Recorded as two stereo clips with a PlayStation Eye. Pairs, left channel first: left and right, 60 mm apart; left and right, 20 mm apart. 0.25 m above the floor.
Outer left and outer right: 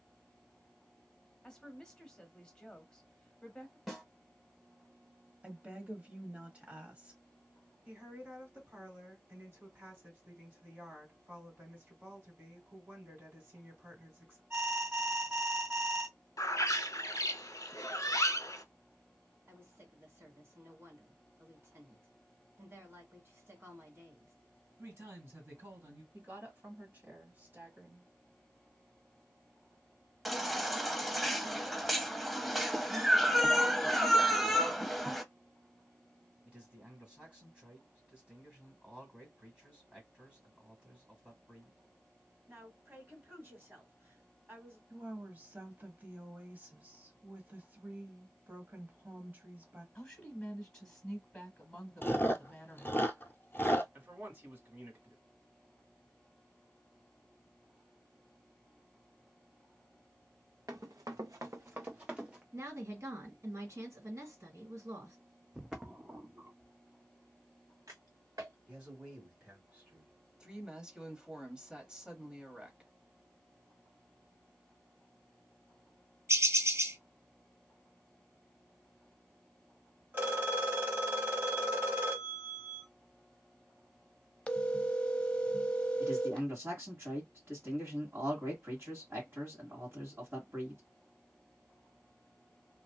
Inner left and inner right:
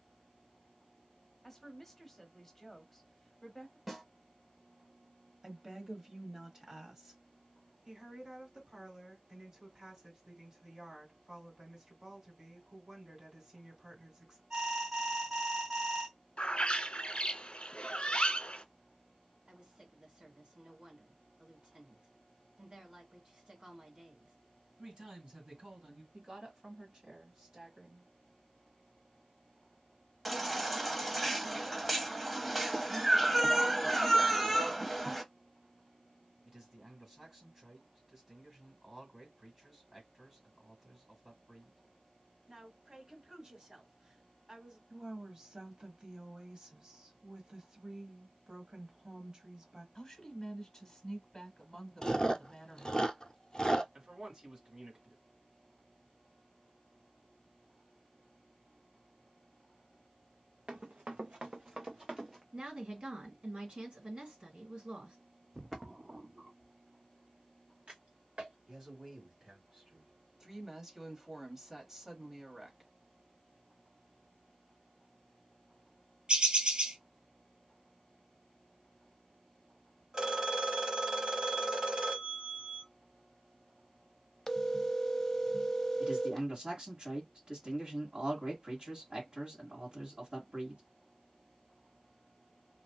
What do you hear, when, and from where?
1.4 s a woman speaking: 15° left (ahead or behind), 1.0 m
3.9 s a snare drum: centre (ahead or behind), 1.2 m
5.4 s a woman speaking: 25° right (ahead or behind), 1.1 m
7.8 s a woman speaking: 40° right (ahead or behind), 2 m
14.5 s an alarm: 20° right (ahead or behind), 1.7 m
16.4 s a bird: 65° left (ahead or behind), 0.5 m
19.5 s a woman speaking: 50° right (ahead or behind), 1.8 m
24.8 s a man speaking: 45° right (ahead or behind), 2.5 m
26.1 s a woman speaking: 35° right (ahead or behind), 1.7 m
30.2 s a baby crying: centre (ahead or behind), 0.5 m
36.5 s a man speaking: 20° right (ahead or behind), 1.8 m
42.5 s a woman speaking: 40° right (ahead or behind), 2 m
44.9 s a woman speaking: 30° right (ahead or behind), 1.0 m
50.0 s a woman speaking: 10° left (ahead or behind), 1.2 m
52.0 s chewing: 35° left (ahead or behind), 0.7 m
53.9 s a man speaking: 35° right (ahead or behind), 1.9 m
60.7 s running footsteps: 70° right (ahead or behind), 0.9 m; by 62.4 s 15° right (ahead or behind), 1.3 m
62.5 s a woman speaking: 55° right (ahead or behind), 1.8 m
65.5 s footsteps: 5° right (ahead or behind), 0.9 m; by 68.6 s 80° right, 1.5 m
68.7 s a man speaking: 20° right (ahead or behind), 1.6 m
70.4 s a woman speaking: 15° right (ahead or behind), 1.0 m
76.3 s a bird: 50° right (ahead or behind), 0.8 m
80.1 s a phone ringing: 35° right (ahead or behind), 1.1 m
84.5 s a phone ringing: 20° left (ahead or behind), 0.5 m
86.0 s a man speaking: 40° right (ahead or behind), 1.7 m